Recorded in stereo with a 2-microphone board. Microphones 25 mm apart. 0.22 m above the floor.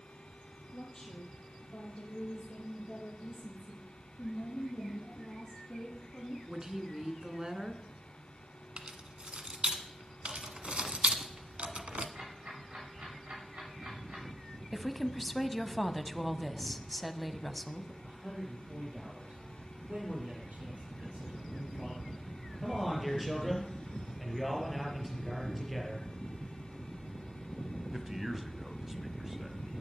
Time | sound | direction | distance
0.7 | a woman speaking | 25° left (ahead or behind) | 6 m
6.5 | a woman speaking | 25° right (ahead or behind) | 2 m
8.8 | keys jangling | 45° right (ahead or behind) | 1.4 m
10.2 | keys jangling | 55° right (ahead or behind) | 1.1 m
12.2 | ticking | 65° right (ahead or behind) | 6.5 m
14.7 | a woman speaking | 10° left (ahead or behind) | 1.1 m
18.0 | a man speaking | 70° right (ahead or behind) | 5.5 m
22.6 | a man speaking | 5° right (ahead or behind) | 5 m
27.9 | a man speaking | 20° right (ahead or behind) | 1.4 m